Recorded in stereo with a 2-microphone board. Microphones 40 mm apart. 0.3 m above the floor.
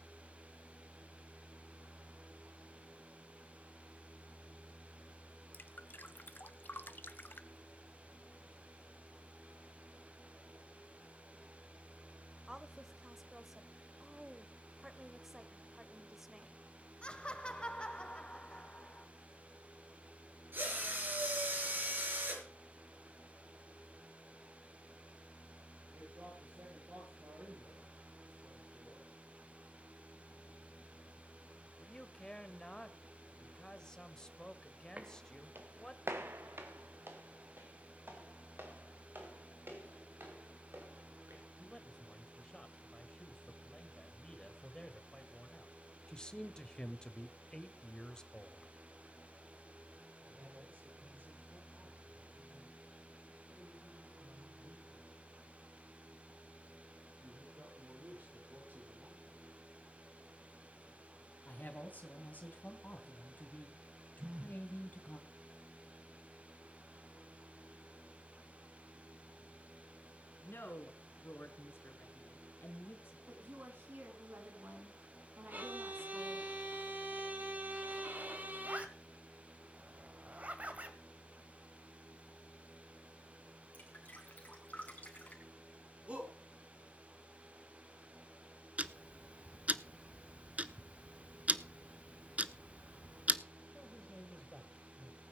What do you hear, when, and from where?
5.5 s dripping: 50° left (ahead or behind), 0.6 m
12.5 s a woman speaking: 10° right (ahead or behind), 0.9 m
17.0 s laughter: 25° left (ahead or behind), 1.1 m
20.5 s a drill: 60° right (ahead or behind), 5 m
25.9 s a man speaking: 70° right (ahead or behind), 6.5 m
31.8 s a man speaking: 15° left (ahead or behind), 0.9 m
35.0 s footsteps: 35° right (ahead or behind), 1.2 m; by 41.4 s 65° right (ahead or behind), 8 m
41.6 s a man speaking: 15° left (ahead or behind), 1.4 m
46.1 s a man speaking: 20° left (ahead or behind), 1.0 m
50.2 s a man speaking: 60° right (ahead or behind), 10 m
57.2 s a man speaking: 65° right (ahead or behind), 8 m
61.5 s a man speaking: 45° left (ahead or behind), 2 m
64.2 s a phone buzzing: 30° right (ahead or behind), 1.1 m
70.4 s a woman speaking: 70° left (ahead or behind), 3 m
73.3 s a woman speaking: 70° right (ahead or behind), 3 m
75.5 s a violin: 45° right (ahead or behind), 2 m
78.6 s a zipper: 40° right (ahead or behind), 1.5 m
83.7 s dripping: 40° left (ahead or behind), 3.5 m
86.1 s a shout: 35° right (ahead or behind), 3.5 m
88.8 s ticking: 35° right (ahead or behind), 0.5 m
93.7 s a man speaking: 20° left (ahead or behind), 1.4 m